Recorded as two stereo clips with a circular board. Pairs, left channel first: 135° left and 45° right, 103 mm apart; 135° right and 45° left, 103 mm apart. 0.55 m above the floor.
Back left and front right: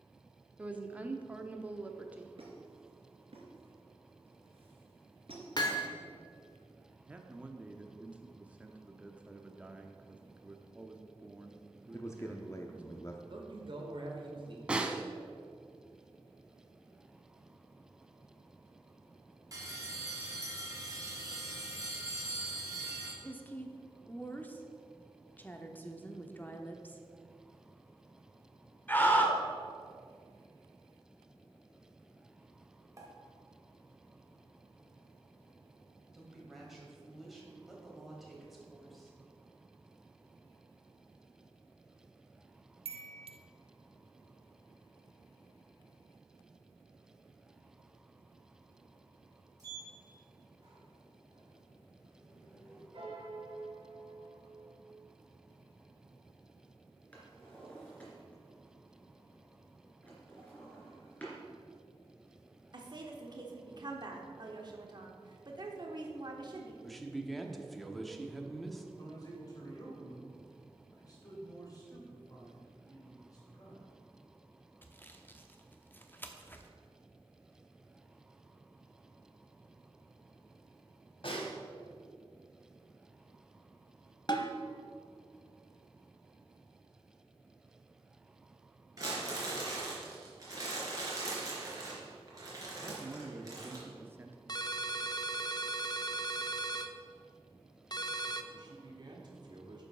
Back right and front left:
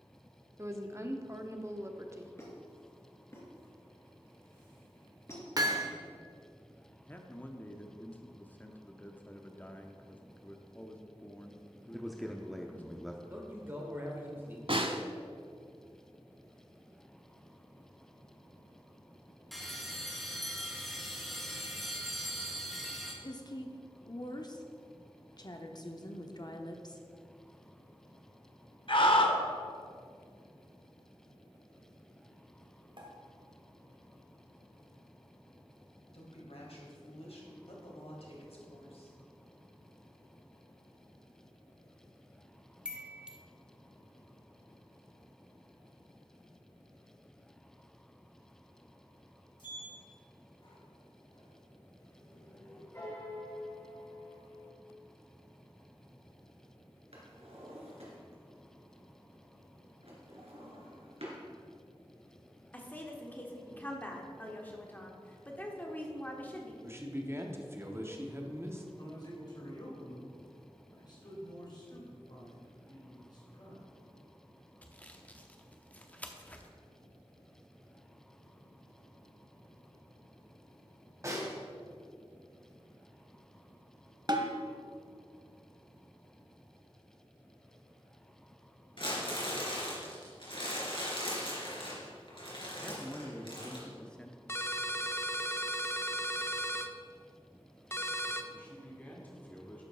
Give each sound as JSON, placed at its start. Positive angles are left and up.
{"t": 0.6, "sound": "a woman speaking", "azimuth_deg": 15, "distance_m": 0.8}
{"t": 2.4, "sound": "a squeak", "azimuth_deg": -75, "distance_m": 2.5}
{"t": 5.6, "sound": "hammering", "azimuth_deg": 95, "distance_m": 1.0}
{"t": 7.0, "sound": "a man speaking", "azimuth_deg": -95, "distance_m": 0.7}
{"t": 11.9, "sound": "a man speaking", "azimuth_deg": 135, "distance_m": 0.6}
{"t": 13.3, "sound": "a man speaking", "azimuth_deg": -20, "distance_m": 1.6}
{"t": 14.7, "sound": "a snare drum", "azimuth_deg": 35, "distance_m": 0.7}
{"t": 19.5, "sound": "a bell", "azimuth_deg": -45, "distance_m": 1.5}
{"t": 23.2, "sound": "a woman speaking", "azimuth_deg": -160, "distance_m": 0.9}
{"t": 28.9, "sound": "a scream", "azimuth_deg": -155, "distance_m": 1.3}
{"t": 33.0, "sound": "a pop", "azimuth_deg": 10, "distance_m": 1.7}
{"t": 36.1, "sound": "a woman speaking", "azimuth_deg": -135, "distance_m": 2.5}
{"t": 42.9, "sound": "a chime", "azimuth_deg": -35, "distance_m": 0.6}
{"t": 49.6, "sound": "a sliding door", "azimuth_deg": -100, "distance_m": 3.5}
{"t": 52.9, "sound": "a piano", "azimuth_deg": -75, "distance_m": 3.0}
{"t": 57.1, "sound": "a drawer", "azimuth_deg": 60, "distance_m": 2.5}
{"t": 62.7, "sound": "a woman speaking", "azimuth_deg": -65, "distance_m": 1.2}
{"t": 66.8, "sound": "a man speaking", "azimuth_deg": 45, "distance_m": 0.9}
{"t": 69.0, "sound": "a man speaking", "azimuth_deg": -175, "distance_m": 3.0}
{"t": 74.8, "sound": "sawing", "azimuth_deg": 170, "distance_m": 0.8}
{"t": 81.2, "sound": "a snare drum", "azimuth_deg": 105, "distance_m": 1.7}
{"t": 84.3, "sound": "a snare drum", "azimuth_deg": 90, "distance_m": 0.9}
{"t": 89.0, "sound": "crumpling", "azimuth_deg": -100, "distance_m": 3.0}
{"t": 92.8, "sound": "a man speaking", "azimuth_deg": -65, "distance_m": 0.7}
{"t": 94.5, "sound": "a ringtone", "azimuth_deg": 170, "distance_m": 0.5}
{"t": 98.5, "sound": "a man speaking", "azimuth_deg": -65, "distance_m": 1.8}